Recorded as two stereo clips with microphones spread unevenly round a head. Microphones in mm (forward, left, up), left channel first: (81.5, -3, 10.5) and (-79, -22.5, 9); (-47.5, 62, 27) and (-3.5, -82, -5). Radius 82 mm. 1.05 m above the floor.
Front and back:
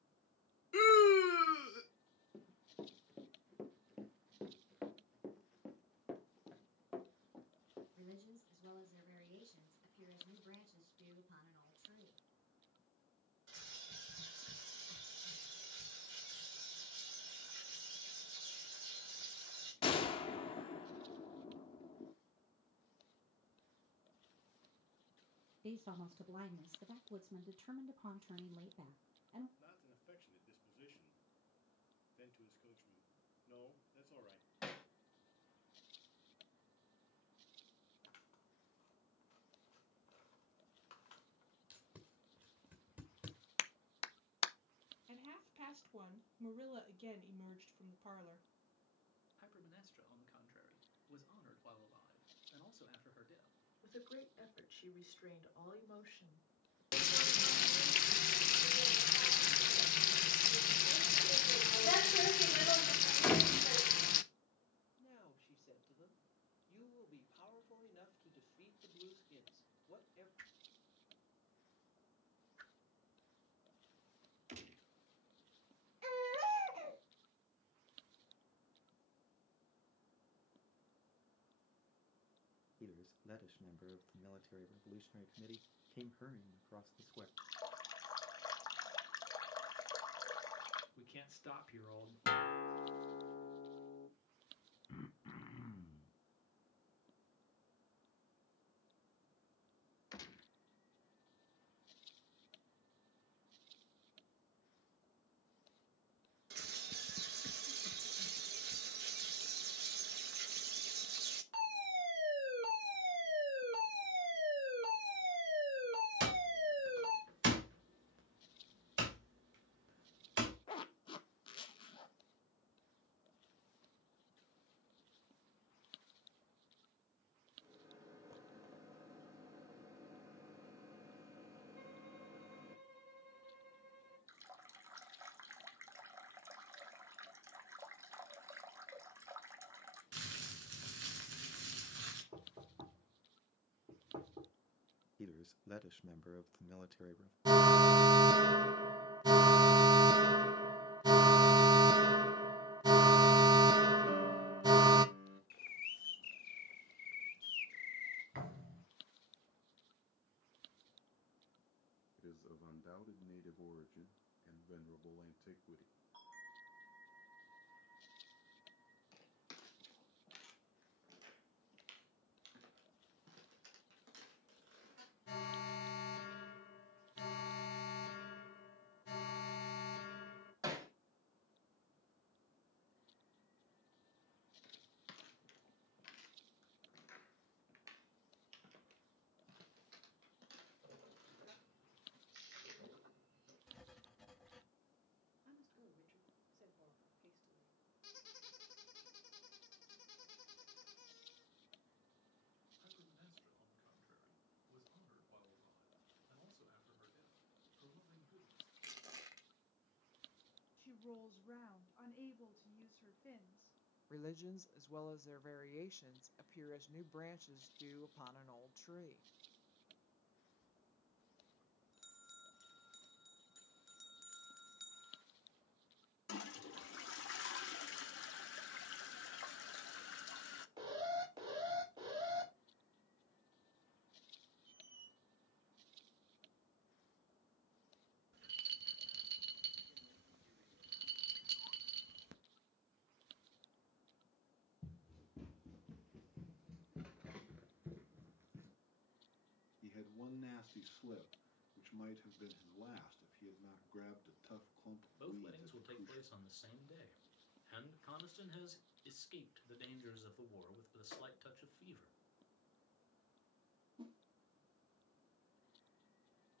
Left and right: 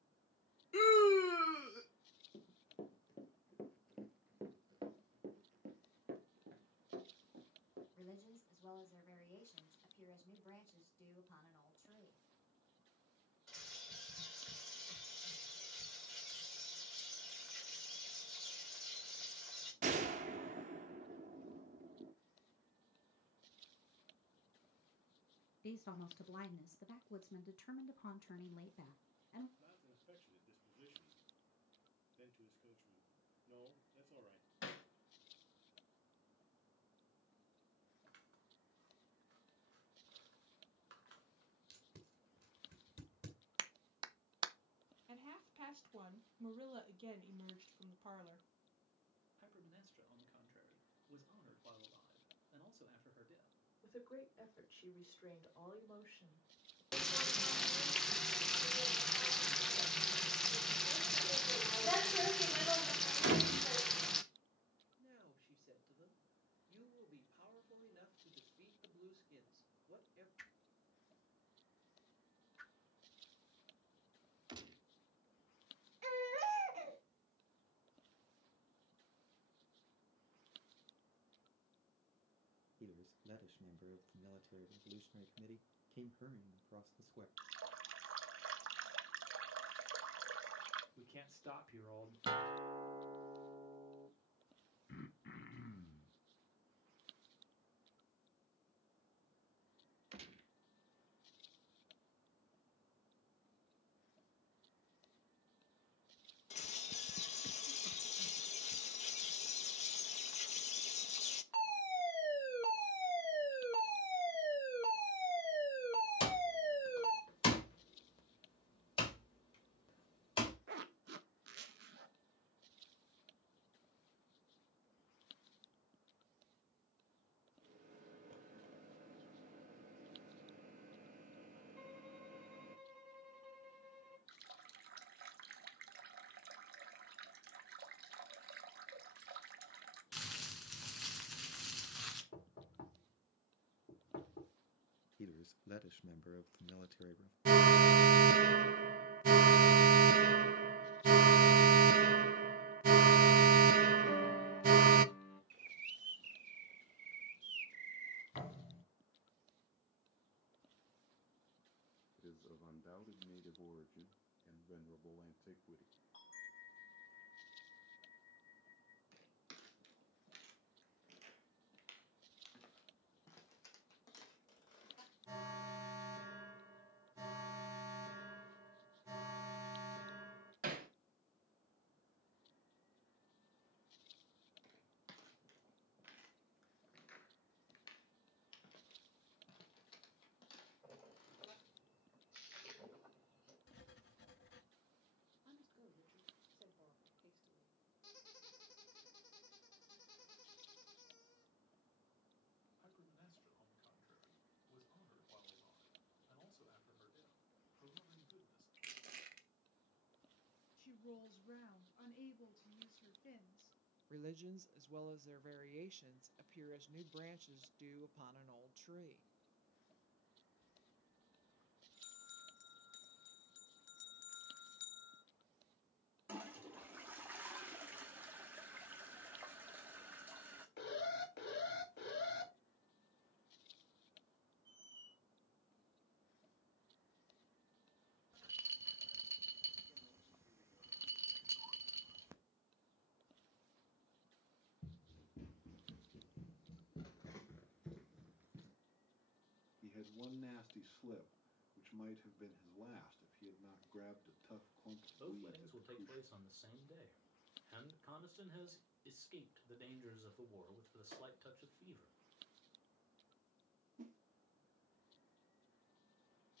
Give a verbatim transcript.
Religions, as well as their variations, appear as new branches do upon an old tree. Based almost to blindness, the backwoodsman determined upon turning late back. And not an affectionate disposition. Then to his coachman, "No, that's all right." At half past one, Marilla again emerged from the parlor. Hypermnestra, on the contrary, was honored while alive, and also after her death. With a great effort she restrained all emotion. "Now," she said to them, "you will be powerful enough to defeat the Blueskins, whatever..." Peters, Lettish member of the Military Revolutionary Committee, came hurrying across the square. "We can't stop here all..." Peters, Lettish member of the Military It is of undoubted native origin and venerable antiquity. "I must go, Richard," said Barbara hastily. Hypermnestra, on the contrary, was honored while alive, and also after her death, for loving goodness. She rolls round, unable to use her fins. Religions, as well as their variations, appear as new branches do upon an old tree. He had one nasty slip, which might have been his last if he had not grabbed a tough clump of Both weeds. Both weddings will take crucial. place on the same day, and Coniston has escaped the dangers of the war with a slight touch of fever.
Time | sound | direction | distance
0.7 | a scream | 55° left | 0.6 m
2.3 | running footsteps | 95° left | 1.5 m
8.0 | a woman speaking | 175° right | 4.5 m
13.5 | a bird | 165° right | 4.5 m
19.8 | a gunshot | 35° right | 0.7 m
25.6 | a woman speaking | 130° left | 0.9 m
29.6 | a man speaking | 25° right | 2 m
34.6 | hammering | 95° left | 1.1 m
38.1 | scissors | 45° right | 1.5 m
41.7 | tape being pulled | 90° right | 2 m
43.6 | a clap | 35° right | 0.5 m
45.1 | a woman speaking | 120° right | 1.8 m
49.4 | a man speaking | 25° right | 1.9 m
53.8 | a woman speaking | 25° left | 3 m
56.9 | frying | 10° left | 0.6 m
63.2 | a door slam | 75° right | 1.9 m
65.0 | a woman speaking | 40° right | 2.5 m
70.4 | a whoosh | 165° right | 1.2 m
74.5 | a gunshot | 140° right | 0.8 m
76.0 | a baby crying | 120° right | 2.5 m
82.8 | a man speaking | 75° right | 1.1 m
87.4 | a running tap | 60° right | 0.5 m
91.0 | a man speaking | 5° right | 2.5 m
92.3 | a guitar | 5° right | 1.0 m
94.9 | throat clearing | 70° left | 0.7 m
100.1 | a gunshot | 55° right | 0.8 m
106.5 | a bird | 150° left | 0.7 m
111.5 | a fire alarm | 175° right | 4 m
116.2 | an alarm clock | 160° left | 2.5 m
120.7 | a zipper | 55° right | 0.8 m
127.6 | a microwave | 105° right | 1.7 m
131.8 | a violin | 155° right | 2.5 m
134.3 | a running tap | 100° right | 0.8 m
140.1 | crumpling | 170° right | 2.5 m
142.3 | knocking | 130° left | 2.5 m
145.2 | a man speaking | 95° left | 0.6 m
147.4 | an alarm | 105° right | 0.6 m
154.1 | a piano | 165° right | 4 m
155.5 | a bird | 25° right | 1.1 m
158.3 | a thud | 150° left | 4 m
162.2 | a man speaking | 25° left | 0.8 m
166.1 | a bell | 155° left | 3.5 m
169.1 | footsteps | 55° right | 3 m
175.3 | an alarm | 5° right | 1.4 m
180.6 | hammering | 105° right | 1.9 m
184.6 | footsteps | straight ahead | 2.5 m
190.8 | a splash | 155° right | 4 m
193.7 | writing | 95° left | 0.7 m
195.4 | a woman speaking | 130° right | 2.5 m
198.0 | a squeak | 35° left | 3 m
202.8 | a man speaking | 165° left | 4.5 m
208.8 | crushing | 105° right | 1.1 m
210.8 | a woman speaking | 80° left | 0.9 m
214.1 | a woman speaking | 65° right | 0.5 m
220.6 | a bell | 100° left | 0.5 m
226.3 | a toilet flushing | 10° left | 0.8 m
230.8 | an alarm | 125° left | 2.5 m
234.7 | a squeak | 140° right | 1.4 m
238.3 | a rattle | 150° right | 0.7 m
244.8 | running footsteps | 95° left | 2 m
249.8 | a man speaking | 20° left | 2.5 m
255.2 | a man speaking | straight ahead | 2.5 m
261.1 | a thud | 15° right | 2.5 m
264.0 | a whoosh | 110° right | 0.9 m